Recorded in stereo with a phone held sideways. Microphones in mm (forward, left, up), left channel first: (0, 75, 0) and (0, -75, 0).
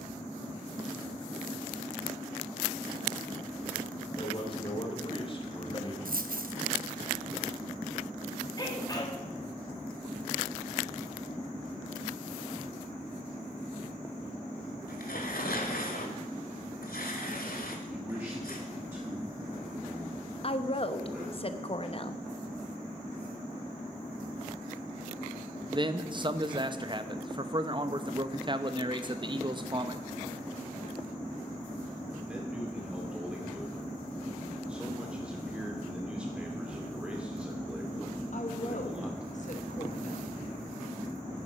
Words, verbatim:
I rode, said Coronel. Then some disaster happened, for further onwards the broken tablet narrates that the eagle is falling. Ned Newton helped Olding move. So much has appeared in the newspapers of the races at Blakewood. I rode, said Coronel.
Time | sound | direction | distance
4.2 | a man speaking | 35° left (ahead or behind) | 3 m
6.0 | a dropped coin | 75° right (ahead or behind) | 0.7 m
8.6 | a sneeze | 25° left (ahead or behind) | 1.8 m
14.9 | tearing paper | 80° left | 1.9 m
17.9 | a man speaking | 10° right (ahead or behind) | 6 m
20.4 | a woman speaking | 40° left (ahead or behind) | 0.8 m
25.7 | a man speaking | 30° right (ahead or behind) | 0.8 m
32.3 | a man speaking | 5° right (ahead or behind) | 2.5 m
38.3 | a woman speaking | 55° left (ahead or behind) | 1.2 m